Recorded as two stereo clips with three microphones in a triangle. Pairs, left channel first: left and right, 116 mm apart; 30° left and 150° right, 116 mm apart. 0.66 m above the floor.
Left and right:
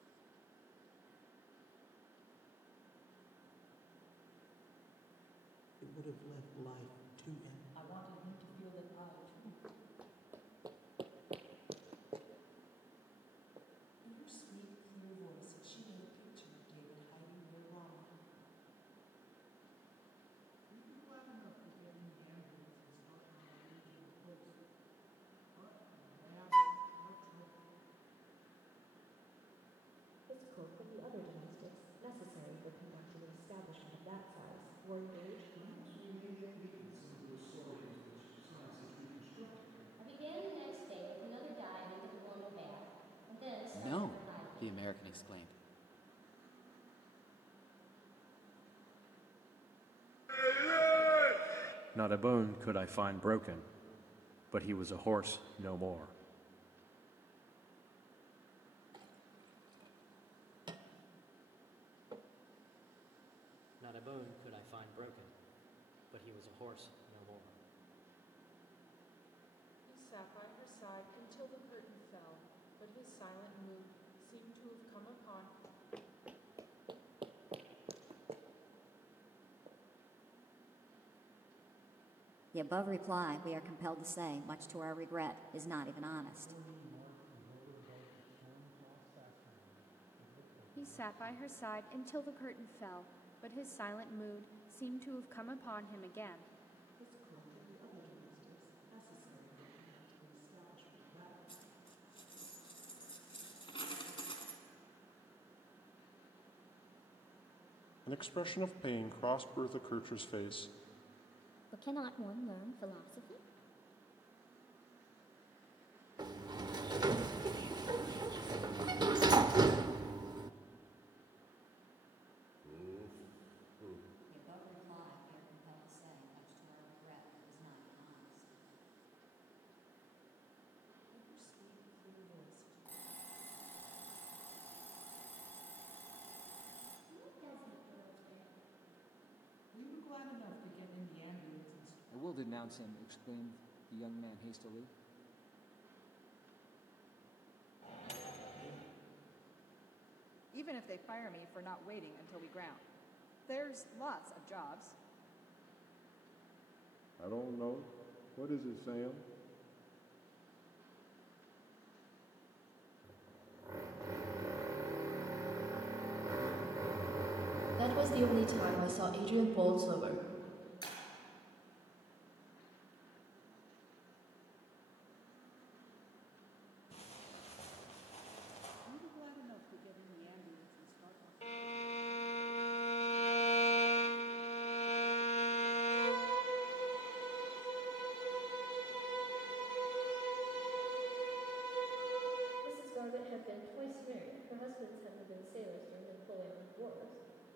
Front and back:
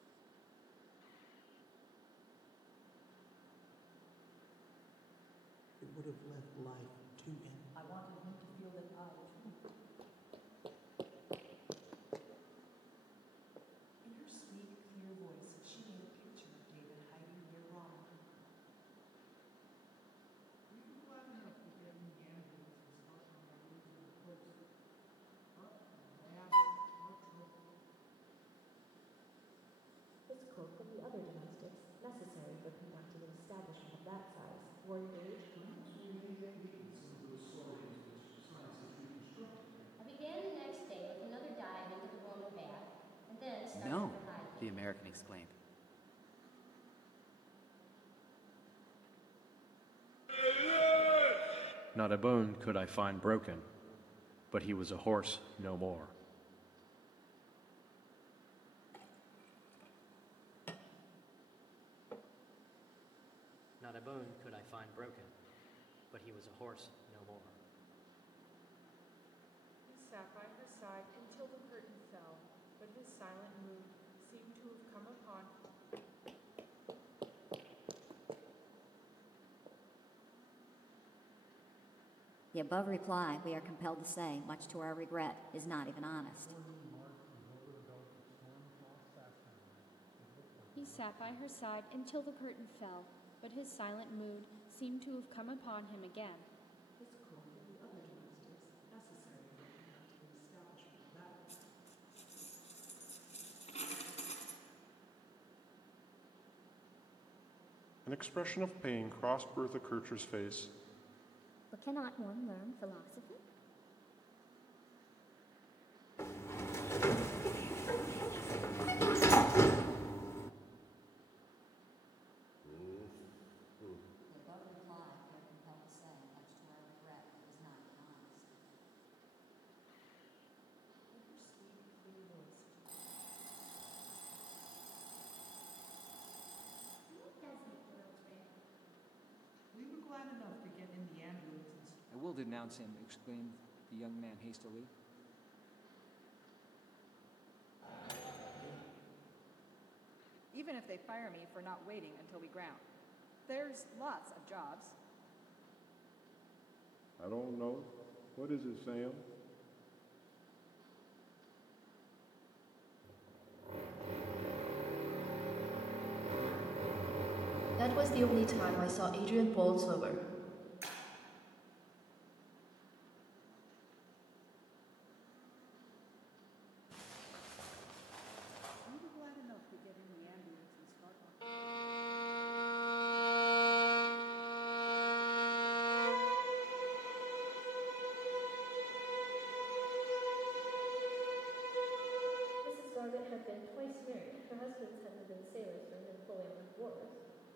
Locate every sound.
5.8 s a man speaking: 95° left, 2.5 m; by 7.7 s 40° left, 2 m
7.8 s a man speaking: 95° left, 4.5 m
9.6 s running footsteps: straight behind, 1.5 m; by 13.7 s 45° right, 3 m
14.0 s a woman speaking: 130° left, 5 m
20.7 s a woman speaking: 45° right, 6 m
26.5 s a flute: 5° left, 0.5 m
30.3 s a woman speaking: 95° right, 2.5 m
35.5 s a man speaking: 105° right, 8 m
40.0 s a woman speaking: 65° right, 4.5 m
43.7 s a man speaking: 95° left, 0.8 m
50.3 s singing: 30° left, 1.3 m
52.0 s a man speaking: 85° right, 0.6 m
58.9 s a clink: 40° right, 1.1 m
63.8 s a man speaking: 65° right, 1.4 m
69.9 s a woman speaking: 140° left, 2.5 m
75.6 s running footsteps: 50° left, 0.7 m; by 79.8 s 115° right, 3 m
82.5 s a woman speaking: 35° right, 0.8 m
86.3 s a man speaking: 85° right, 3 m
90.8 s a woman speaking: 25° left, 0.9 m
97.0 s a woman speaking: 55° right, 9.5 m
101.5 s a dropped coin: 50° left, 2.5 m
108.1 s a man speaking: 105° left, 0.9 m
111.7 s a woman speaking: 80° left, 1.0 m
116.2 s a sliding door: 40° right, 0.7 m
122.6 s laughter: 20° right, 2.5 m
124.3 s a woman speaking: 95° right, 5.5 m
131.1 s a woman speaking: 50° right, 3 m
132.8 s an alarm clock: 165° left, 2.5 m
137.1 s a woman speaking: 55° right, 10 m
139.7 s a woman speaking: 125° left, 4.5 m
142.1 s a man speaking: 115° left, 0.8 m
147.8 s a microwave: 80° left, 2.5 m
150.5 s a woman speaking: 150° left, 0.9 m
157.2 s a man speaking: 100° left, 1.0 m
163.0 s a drill: 150° right, 2.5 m
167.8 s a woman speaking: 55° right, 3.5 m
170.8 s breaking glass: 140° left, 7 m
176.9 s footsteps: 120° left, 7 m; by 178.8 s 110° left, 9 m
178.8 s a woman speaking: 100° right, 1.6 m
181.4 s a violin: 75° left, 0.6 m
185.9 s a violin: 140° left, 7.5 m
192.6 s a woman speaking: 75° right, 3 m